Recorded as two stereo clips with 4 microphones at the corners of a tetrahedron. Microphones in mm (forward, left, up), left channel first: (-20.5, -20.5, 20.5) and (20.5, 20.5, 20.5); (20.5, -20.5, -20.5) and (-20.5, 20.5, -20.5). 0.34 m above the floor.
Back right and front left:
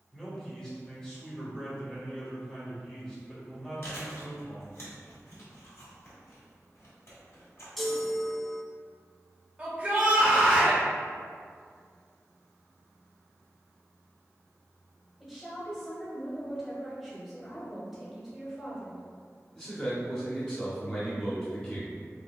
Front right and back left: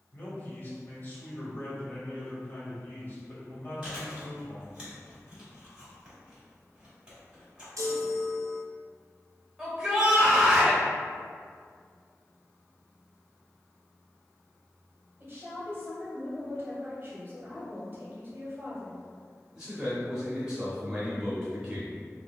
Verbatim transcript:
Milk yeast makes sweeter bread than any other kind of yeast, but it will not make so long. Oh, God! It shall be summer, moon, or whatever I choose, or I won't take you to your father. This event was in itself a mighty blow to the king.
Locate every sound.
0.1 s a man speaking: 65° right, 1.3 m
3.8 s chewing: 155° right, 1.7 m
7.8 s a chime: 140° left, 0.7 m
9.6 s a shout: 70° left, 1.0 m
15.2 s a woman speaking: 150° left, 1.2 m
19.6 s a man speaking: straight behind, 0.8 m